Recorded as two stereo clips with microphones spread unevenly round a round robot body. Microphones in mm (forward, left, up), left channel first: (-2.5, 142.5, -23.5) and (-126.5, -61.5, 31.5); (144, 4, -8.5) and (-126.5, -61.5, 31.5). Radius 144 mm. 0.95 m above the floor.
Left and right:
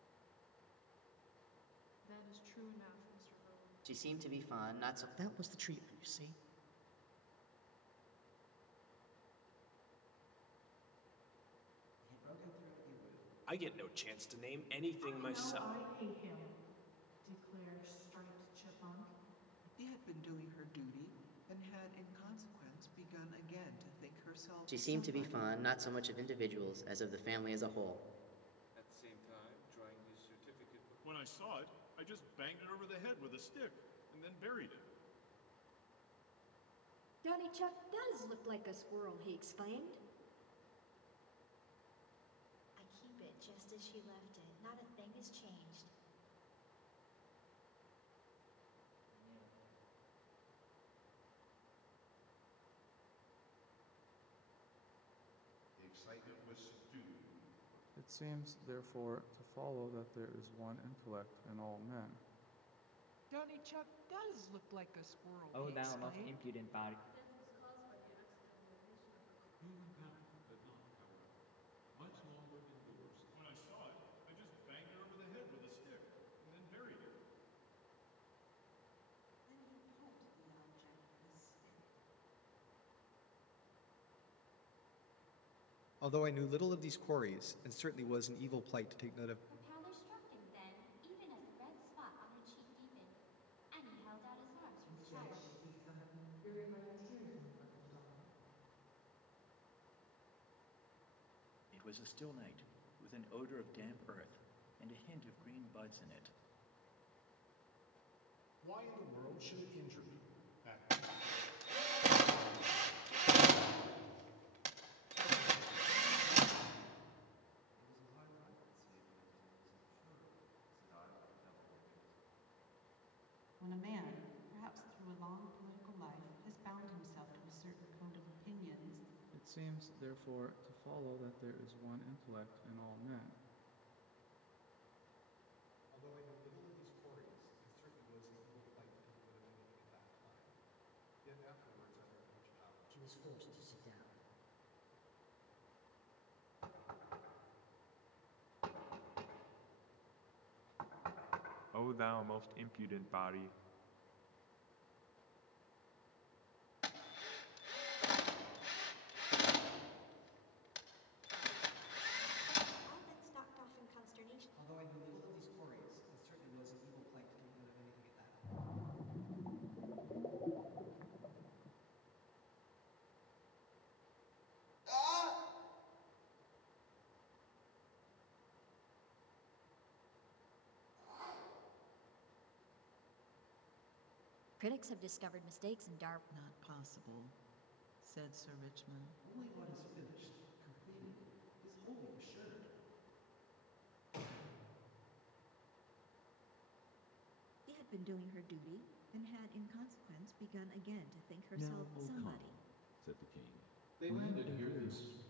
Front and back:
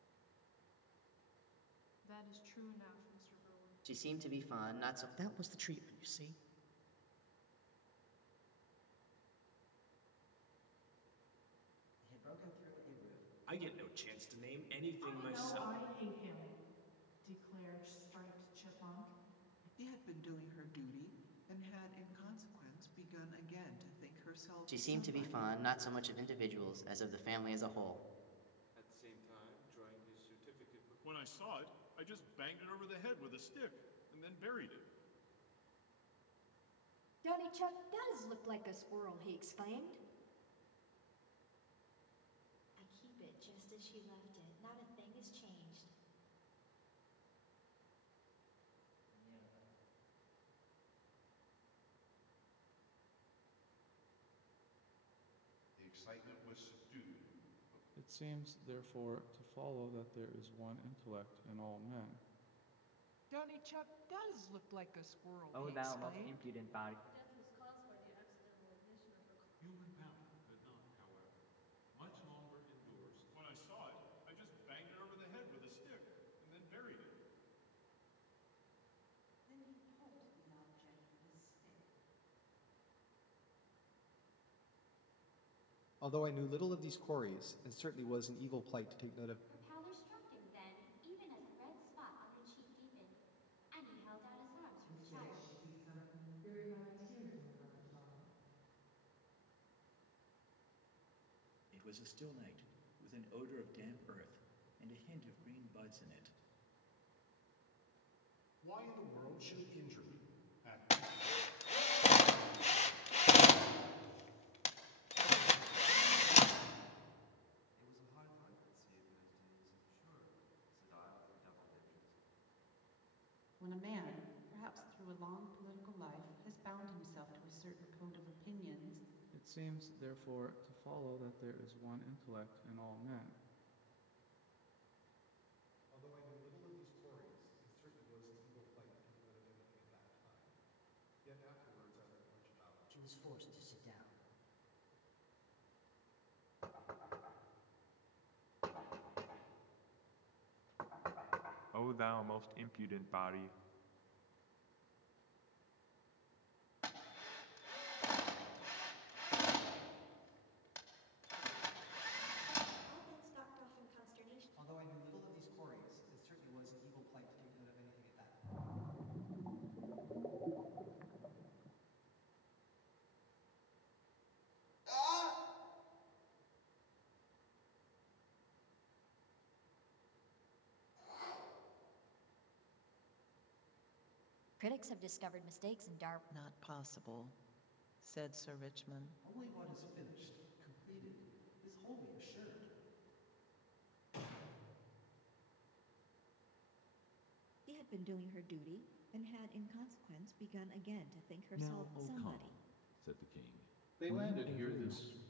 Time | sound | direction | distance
2.0 | a woman speaking | 15° left | 1.6 m
3.9 | a man speaking | 130° right | 1.1 m
5.2 | a man speaking | 140° right | 0.7 m
12.0 | a man speaking | 35° left | 5.5 m
13.5 | a man speaking | 140° left | 1.4 m
15.0 | a woman speaking | 25° left | 9 m
19.8 | a woman speaking | 55° left | 1.8 m
24.7 | a man speaking | 170° right | 1.0 m
28.8 | a man speaking | 100° left | 3 m
31.0 | a man speaking | 45° left | 1.1 m
37.2 | a woman speaking | 145° right | 1.1 m
42.8 | a woman speaking | 85° left | 3 m
49.1 | a man speaking | 30° left | 9 m
55.8 | a man speaking | 15° left | 5.5 m
58.0 | a man speaking | 145° left | 0.6 m
63.3 | a woman speaking | 140° right | 0.7 m
65.5 | a man speaking | 100° left | 1.1 m
67.0 | a woman speaking | 5° left | 5 m
69.6 | a man speaking | 25° left | 9 m
73.3 | a man speaking | 5° right | 4.5 m
79.5 | a woman speaking | 100° left | 6 m
86.0 | a man speaking | 80° left | 0.7 m
89.5 | a woman speaking | 55° left | 5 m
94.8 | a woman speaking | 95° left | 8.5 m
101.7 | a man speaking | 130° left | 1.4 m
108.6 | a man speaking | 45° left | 4 m
110.9 | a drill | 50° right | 1.2 m
117.8 | a man speaking | 20° right | 7 m
123.6 | a woman speaking | 90° right | 3 m
129.3 | a man speaking | 140° right | 0.7 m
135.9 | a man speaking | 100° left | 4.5 m
142.9 | a man speaking | 5° left | 3.5 m
146.6 | knocking | 90° right | 2.5 m
151.7 | a man speaking | 140° right | 0.6 m
156.8 | a drill | 95° left | 2 m
162.9 | a woman speaking | 125° left | 3.5 m
164.6 | a man speaking | 25° left | 7 m
168.4 | a splash | 90° left | 0.8 m
174.9 | a scream | 50° left | 3 m
181.0 | a whoosh | 45° right | 3 m
184.6 | a woman speaking | 160° right | 0.6 m
186.3 | a woman speaking | 70° right | 0.6 m
189.2 | a man speaking | 20° left | 5.5 m
194.1 | a gunshot | 60° left | 5 m
197.7 | a woman speaking | 110° right | 0.7 m
201.6 | a man speaking | 35° left | 0.7 m
204.0 | a man speaking | 80° right | 2.5 m